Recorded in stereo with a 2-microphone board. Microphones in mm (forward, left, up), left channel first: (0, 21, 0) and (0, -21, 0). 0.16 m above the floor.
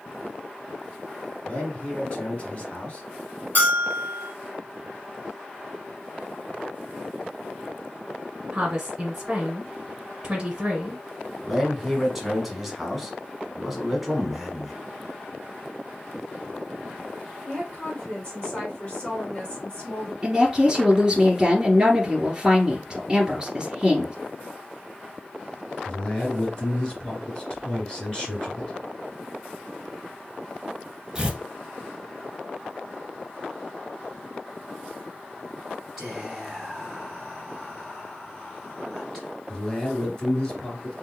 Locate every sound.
1.5 s a man speaking: 30° left (ahead or behind), 1.4 m
3.5 s a bell: 35° left (ahead or behind), 1.6 m
8.5 s a woman speaking: 15° right (ahead or behind), 1.0 m
11.5 s a man speaking: 5° right (ahead or behind), 1.0 m
17.5 s a woman speaking: 25° left (ahead or behind), 1.9 m
20.2 s a woman speaking: 15° right (ahead or behind), 2.5 m
25.9 s a man speaking: 15° left (ahead or behind), 2.5 m
31.1 s tearing paper: 15° right (ahead or behind), 1.4 m
36.0 s whispering: centre (ahead or behind), 1.4 m
39.5 s a man speaking: 15° left (ahead or behind), 2.5 m